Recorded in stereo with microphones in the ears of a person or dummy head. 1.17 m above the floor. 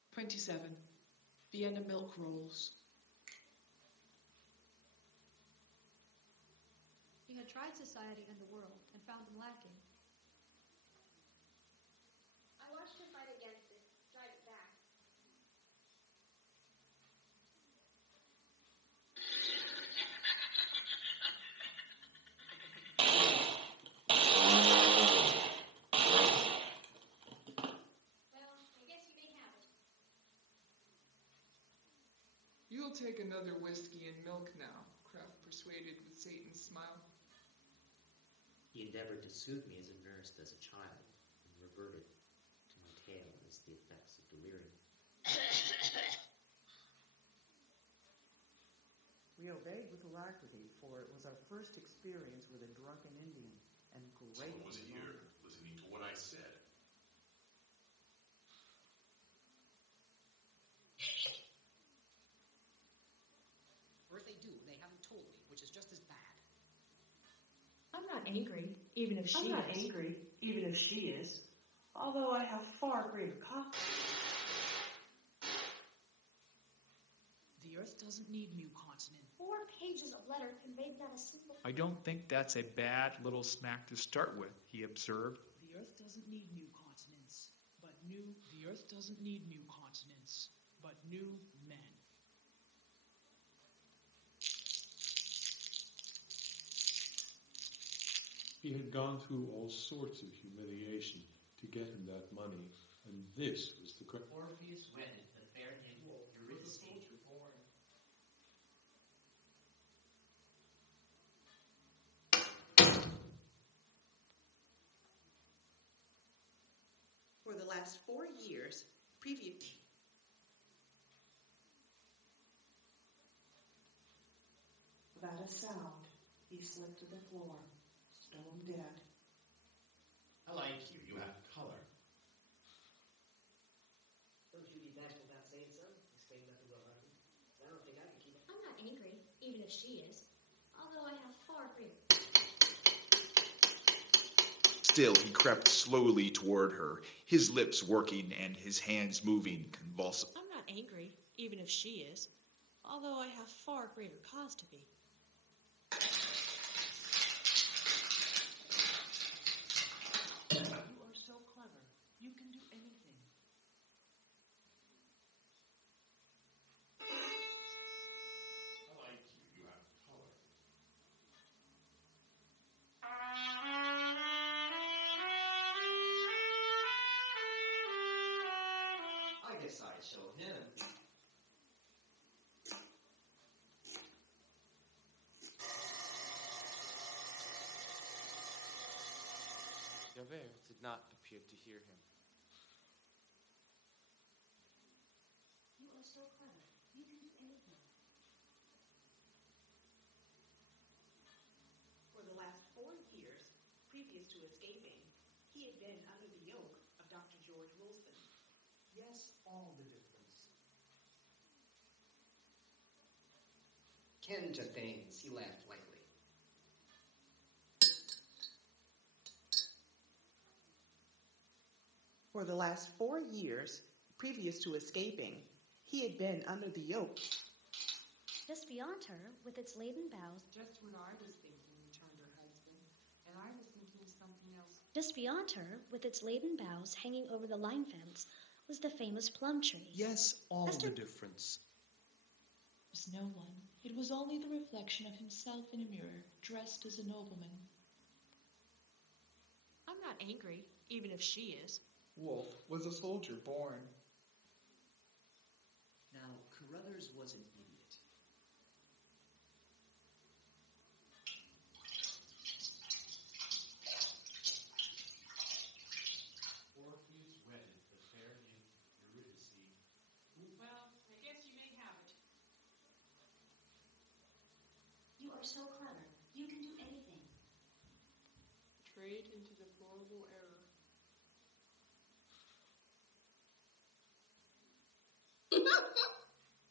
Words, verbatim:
twenty-seven. Vienna milk rolls. He had tried society and the world and found them lacking. I watched him fight against it, drive it back. Well, I guess you may have it. You'll take another whiskey and milk now, Kraft persuaded with Satan's smile. He endeavored to soothe me as a nurse does a child, and reverted to my tale as the effects of delirium. We obeyed with alacrity, for it was our first experience with a drunken Indian, and greatly Someone was here, listening to what I said. Or if they do, they haven't told me, which is just as bad. I'm not angry, even if she is. I'm not angry, even if she is. Although I have far greater confidence. The Earth doesn't need new consonant. Four pages of letter conveyed that a simple... I don't think that's a bad little smack to start with, he observed. The Earth doesn't need new consonants, but new... The Earth doesn't need new consonants, but new men. He had gone through all sorts of humiliation to get him that money, and this was the correct. Orpheus wedded the fair nymph Eurydice. For the last four years, previous. Without a sound, he slipped to the floor. Stone dead. I like you. You have color. Don't you be back without saying so? Exclaimed Doctor Will Hartley. I don't think I can keep it. I'm not angry, even if she is. Although I have far greater. Still, he crept slowly toward her, his lips working and his hands moving convulsively. I'm not angry, even if she is. Although I have far greater cause to be. You are so clever. You can do anything. I like you. You have color. I guess I show him. Javert did not appear to hear him. You are so clever. You can do anything. For the last four years, previous to escaping, he had been under the yoke of Doctor George Woolston. Yes, all the difference. Ken to Thames, he laughed lightly. For the last four years, previous to escaping, he had been under the yoke. Just beyond her, with its laden boughs. Just what I was thinking, returned her husband, and I was thinking something else. Just beyond her, with its laden boughs hanging over the line fence, was the famous plum tree. Yes, all Esther... the difference. It was no one. It was only the reflection of himself in a mirror, dressed as a nobleman. I'm not angry, even if she is. Wolfe was a soldier born. Now, Carruthers was an idiot. Orpheus wedded the fair nymph Eurydice. Well, I guess you may have it. You are so clever. You can do anything. Betrayed into deplorable error.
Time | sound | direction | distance
0.1 | a woman speaking | 65° left (ahead or behind) | 0.8 m
3.3 | a finger snap | 75° right (ahead or behind) | 1.7 m
7.3 | a woman speaking | 75° right (ahead or behind) | 0.8 m
12.6 | a woman speaking | 25° right (ahead or behind) | 3 m
19.2 | laughter | 10° left (ahead or behind) | 2.5 m
23.0 | a blender | 30° right (ahead or behind) | 0.7 m
28.3 | a woman speaking | 50° right (ahead or behind) | 4 m
32.7 | a woman speaking | 60° right (ahead or behind) | 1.5 m
38.7 | a man speaking | 50° left (ahead or behind) | 1.0 m
45.2 | a cough | 45° left (ahead or behind) | 0.5 m
46.6 | whispering | 45° right (ahead or behind) | 4 m
49.4 | a woman speaking | 15° right (ahead or behind) | 1.1 m
54.3 | a man speaking | 65° right (ahead or behind) | 2.5 m
61.0 | cutlery clinking | 5° right (ahead or behind) | 2.5 m
64.1 | a man speaking | 55° right (ahead or behind) | 1.2 m
67.9 | a woman speaking | 20° left (ahead or behind) | 1.2 m
69.3 | a woman speaking | 15° right (ahead or behind) | 2.0 m
73.7 | a gunshot | 65° right (ahead or behind) | 3.5 m
77.6 | a woman speaking | 75° right (ahead or behind) | 0.8 m
79.4 | a woman speaking | 40° left (ahead or behind) | 1.0 m
81.6 | a man speaking | 65° left (ahead or behind) | 0.5 m
85.5 | a woman speaking | 35° left (ahead or behind) | 0.7 m
88.5 | a woman speaking | 60° right (ahead or behind) | 0.7 m
94.4 | crumpling | 35° right (ahead or behind) | 0.6 m
98.6 | a man speaking | 30° left (ahead or behind) | 0.8 m
104.3 | a man speaking | 75° right (ahead or behind) | 5.5 m
105.9 | a woman speaking | 85° right | 5.5 m
112.3 | a door slam | 50° left (ahead or behind) | 1.1 m
117.5 | a woman speaking | 50° left (ahead or behind) | 1.1 m
119.6 | a clunk | 70° right (ahead or behind) | 2.0 m
125.2 | a woman speaking | 35° right (ahead or behind) | 2 m
130.5 | a man speaking | 60° right (ahead or behind) | 3.5 m
134.5 | a man speaking | 40° right (ahead or behind) | 3.5 m
138.5 | a woman speaking | 55° left (ahead or behind) | 1.2 m
142.1 | ticking | 15° right (ahead or behind) | 0.5 m
144.8 | a man speaking | centre (ahead or behind) | 0.6 m
150.3 | a woman speaking | 35° right (ahead or behind) | 0.6 m
155.9 | crumpling | 80° right | 4.5 m
160.9 | a woman speaking | 10° right (ahead or behind) | 1.6 m
167.0 | a violin | 15° right (ahead or behind) | 2 m
168.9 | a man speaking | 60° right (ahead or behind) | 4.5 m
173.0 | a trumpet | 60° right (ahead or behind) | 2 m
179.4 | a woman speaking | 85° right | 4 m
180.8 | chopping | 15° right (ahead or behind) | 0.8 m
185.6 | sawing | 80° right | 4.5 m
190.2 | a man speaking | centre (ahead or behind) | 0.6 m
195.8 | a woman speaking | 80° right | 6 m
202.1 | a woman speaking | 40° right (ahead or behind) | 2.5 m
208.9 | a man speaking | 45° right (ahead or behind) | 3 m
214.2 | a man speaking | 5° right (ahead or behind) | 2.5 m
217.8 | tapping | 60° right (ahead or behind) | 0.6 m
222.3 | a woman speaking | 20° right (ahead or behind) | 0.6 m
227.2 | a camera shutter | 65° right (ahead or behind) | 4 m
228.5 | a woman speaking | 5° right (ahead or behind) | 0.6 m
230.5 | a woman speaking | 80° right | 1.4 m
234.9 | a woman speaking | 35° right (ahead or behind) | 0.6 m
239.9 | a man speaking | 45° left (ahead or behind) | 0.6 m
242.9 | a woman speaking | 35° left (ahead or behind) | 0.9 m
249.9 | a woman speaking | 80° right | 0.6 m
252.2 | a woman speaking | 30° right (ahead or behind) | 1.1 m
256.1 | a man speaking | 50° left (ahead or behind) | 0.9 m
261.3 | a splash | 70° right (ahead or behind) | 6 m
266.7 | a man speaking | 70° right (ahead or behind) | 3.5 m
270.6 | a woman speaking | 80° right | 3 m
275.2 | a woman speaking | 70° right (ahead or behind) | 6 m
276.8 | footsteps | 55° right (ahead or behind) | 1.8 m
278.8 | a woman speaking | centre (ahead or behind) | 2 m
285.5 | a giggle | 55° left (ahead or behind) | 0.8 m